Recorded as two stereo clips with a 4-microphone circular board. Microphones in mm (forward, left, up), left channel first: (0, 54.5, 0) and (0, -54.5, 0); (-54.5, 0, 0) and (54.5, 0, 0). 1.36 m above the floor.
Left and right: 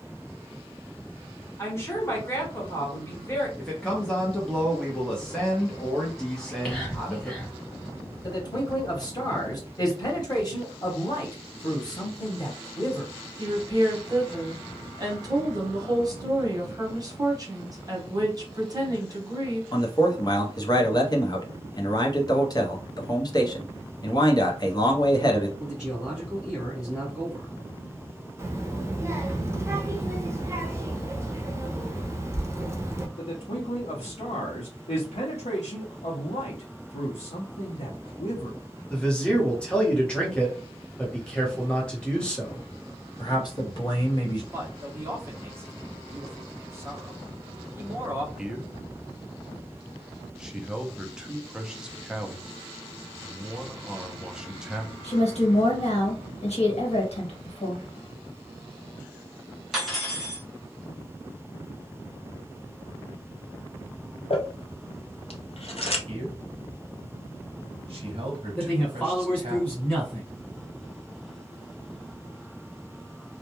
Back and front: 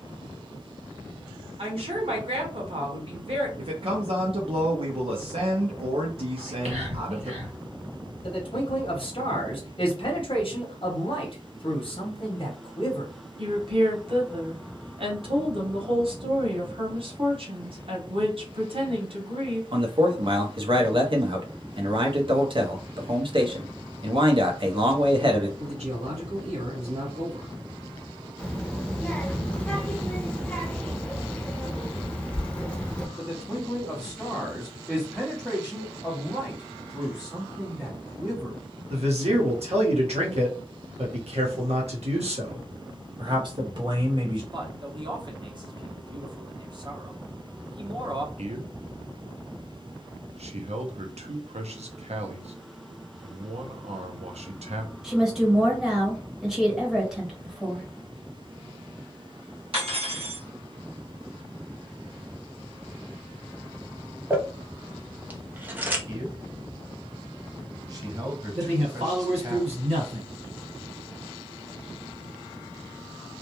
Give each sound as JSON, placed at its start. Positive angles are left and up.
{"t": 1.6, "sound": "a woman speaking", "azimuth_deg": 25, "distance_m": 1.1}
{"t": 3.6, "sound": "a man speaking", "azimuth_deg": 10, "distance_m": 0.6}
{"t": 6.4, "sound": "whispering", "azimuth_deg": 10, "distance_m": 1.4}
{"t": 8.2, "sound": "a man speaking", "azimuth_deg": 140, "distance_m": 0.8}
{"t": 13.4, "sound": "a woman speaking", "azimuth_deg": -35, "distance_m": 0.9}
{"t": 19.7, "sound": "a man speaking", "azimuth_deg": 40, "distance_m": 0.6}
{"t": 25.6, "sound": "a man speaking", "azimuth_deg": 0, "distance_m": 1.2}
{"t": 28.4, "sound": "a child speaking", "azimuth_deg": -115, "distance_m": 0.6}
{"t": 33.2, "sound": "a man speaking", "azimuth_deg": 80, "distance_m": 0.7}
{"t": 38.9, "sound": "a man speaking", "azimuth_deg": 10, "distance_m": 0.9}
{"t": 43.2, "sound": "a man speaking", "azimuth_deg": 40, "distance_m": 1.1}
{"t": 44.5, "sound": "a man speaking", "azimuth_deg": -30, "distance_m": 0.7}
{"t": 48.4, "sound": "a man speaking", "azimuth_deg": -5, "distance_m": 0.5}
{"t": 55.0, "sound": "a woman speaking", "azimuth_deg": 85, "distance_m": 1.2}
{"t": 59.7, "sound": "cutlery clinking", "azimuth_deg": 0, "distance_m": 1.2}
{"t": 64.3, "sound": "crumpling", "azimuth_deg": 70, "distance_m": 0.6}
{"t": 66.1, "sound": "a man speaking", "azimuth_deg": -55, "distance_m": 1.0}
{"t": 68.6, "sound": "a man speaking", "azimuth_deg": 15, "distance_m": 1.4}